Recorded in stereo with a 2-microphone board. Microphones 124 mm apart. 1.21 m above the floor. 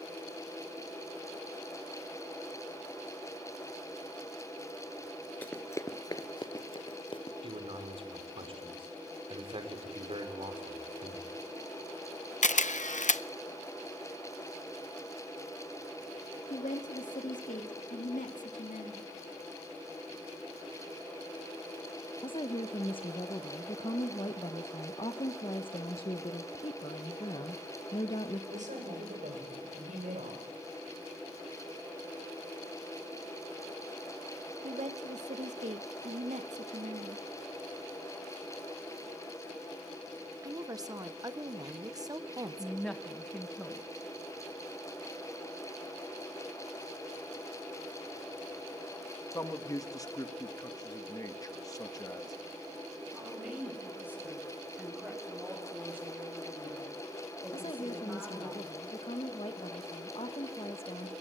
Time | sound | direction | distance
5.4 | running footsteps | 10° left (ahead or behind) | 1.2 m
7.4 | a man speaking | 45° right (ahead or behind) | 3.5 m
12.4 | a camera shutter | 75° left (ahead or behind) | 0.5 m
16.5 | a woman speaking | 85° left | 2 m
22.2 | a woman speaking | 45° left (ahead or behind) | 1.0 m
28.5 | a woman speaking | 80° right | 6 m
34.6 | a woman speaking | 65° right (ahead or behind) | 1.1 m
40.4 | a woman speaking | 30° right (ahead or behind) | 0.9 m
42.6 | a woman speaking | 5° left (ahead or behind) | 0.7 m
49.3 | a man speaking | 30° left (ahead or behind) | 1.1 m
53.1 | a woman speaking | 15° right (ahead or behind) | 7.5 m
57.5 | a woman speaking | 50° left (ahead or behind) | 1.5 m